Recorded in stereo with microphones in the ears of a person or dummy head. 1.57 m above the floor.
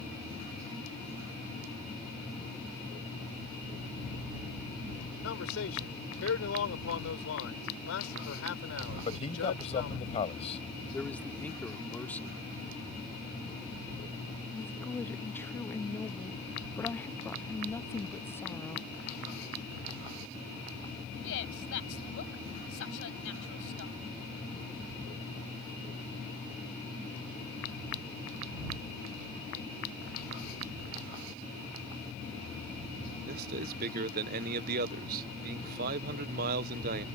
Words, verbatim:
Conversation carried along upon those lines lasted for half an hour. But he got us up in the palace. There is the anchor of mercy. He is good and true and noble, but I have brought him nothing but sorrow. Yes, that's the book. Such a natural stuff. Vesta is bigger than any of the others, being five hundred miles in diameter.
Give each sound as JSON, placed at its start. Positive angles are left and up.
{"t": 5.2, "sound": "a man speaking", "side_deg": 85}
{"t": 9.1, "sound": "a man speaking", "side_deg": 30}
{"t": 10.9, "sound": "a man speaking", "side_deg": 10}
{"t": 14.5, "sound": "a woman speaking", "side_deg": 15}
{"t": 21.2, "sound": "a woman speaking", "side_deg": 70}
{"t": 33.3, "sound": "a man speaking", "side_deg": -50}